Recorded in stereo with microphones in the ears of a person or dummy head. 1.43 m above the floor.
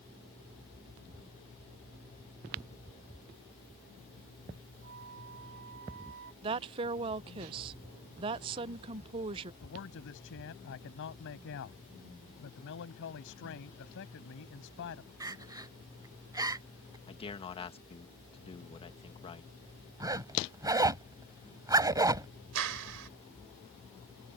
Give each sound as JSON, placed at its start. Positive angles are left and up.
{"t": 4.8, "sound": "a flute", "side_deg": -55}
{"t": 6.4, "sound": "a woman speaking", "side_deg": -30}
{"t": 9.6, "sound": "a man speaking", "side_deg": 65}
{"t": 15.2, "sound": "crying", "side_deg": -20}
{"t": 17.1, "sound": "a man speaking", "side_deg": 30}
{"t": 20.0, "sound": "a zipper", "side_deg": -20}
{"t": 22.6, "sound": "a clap", "side_deg": -75}